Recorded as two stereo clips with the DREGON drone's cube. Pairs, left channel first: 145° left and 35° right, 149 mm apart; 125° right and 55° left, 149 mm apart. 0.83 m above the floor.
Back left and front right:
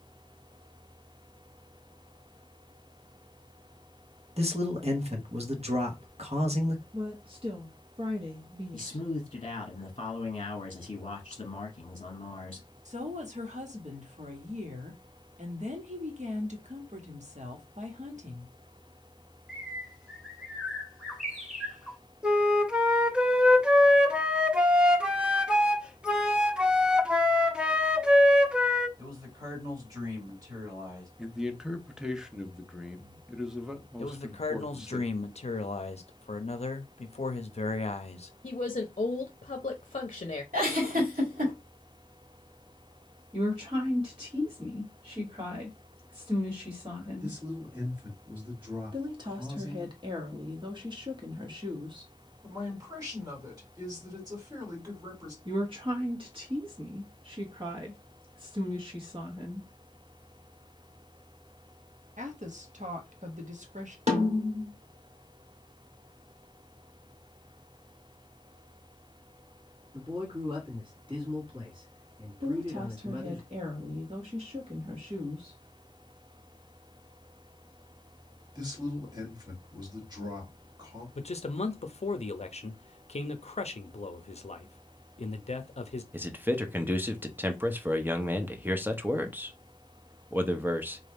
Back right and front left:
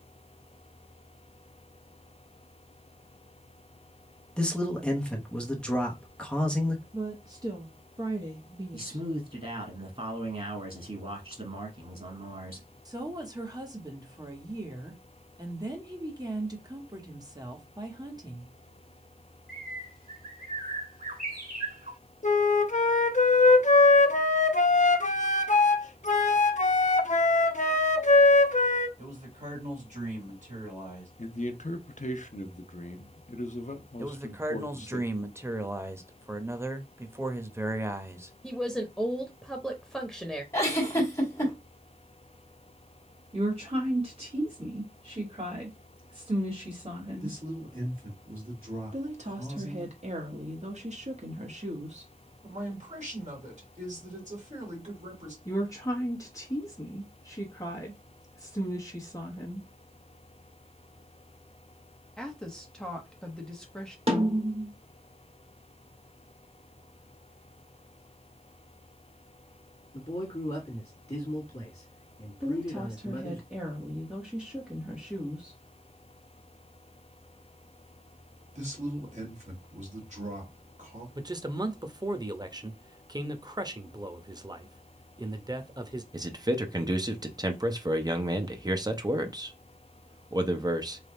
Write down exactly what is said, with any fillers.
This little infant was the drop causing the... But still, Friday beat. He smoothed it out in the following hours as he watched the markings on Mars. So was her husband for a year, and then he began to comfort himself by hunting. It was the Cardinal's dream materialized. In the interpretation of the dream, it is of utmost It was the Cardinal's dream materialized for another before his very eyes. He was an old public functionary. You were trying to tease me, she cried, as soon as she saw him. This little infant was the drop. Billy tossed her head airily, though she shook in her shoes. My impression of it is that it's a fairly good representation. You were trying to tease me, she cried, as soon as she saw him. Athos talked of the discretion. The boy grew up in this dismal place. Billy tossed her head airily, though she shook in her shoes. This little infant was the drop caught. But just a month before the election came the crushing blow of his life, in the death of his... Is it fit or conducive to temperance for a young man to hear such words? Or the verse,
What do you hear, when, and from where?
4.4 s a man speaking: 45° right, 0.9 m
6.9 s a woman speaking: straight ahead, 0.8 m
8.7 s a man speaking: 95° left, 1.3 m
12.8 s a woman speaking: 5° right, 1.1 m
19.5 s a bird: 55° left, 1.7 m
22.2 s a flute: 115° right, 0.5 m
29.0 s a man speaking: 30° left, 2 m
31.2 s a man speaking: 120° right, 0.6 m
34.0 s a man speaking: 125° left, 0.7 m
38.4 s a woman speaking: 145° left, 0.7 m
40.5 s a giggle: 55° right, 1.5 m
43.3 s a woman speaking: 20° left, 1.7 m
47.2 s a man speaking: 20° left, 1.8 m
48.9 s a woman speaking: 20° left, 1.1 m
52.4 s a woman speaking: 30° left, 2 m
55.5 s a woman speaking: 65° right, 1.0 m
62.2 s a woman speaking: 40° right, 0.9 m
64.1 s a snare drum: 10° left, 1.1 m
69.9 s a man speaking: 85° right, 1.5 m
72.4 s a woman speaking: 25° right, 1.1 m
78.5 s a man speaking: 25° left, 1.7 m
81.2 s a man speaking: 115° left, 0.6 m
86.1 s a man speaking: 30° left, 0.6 m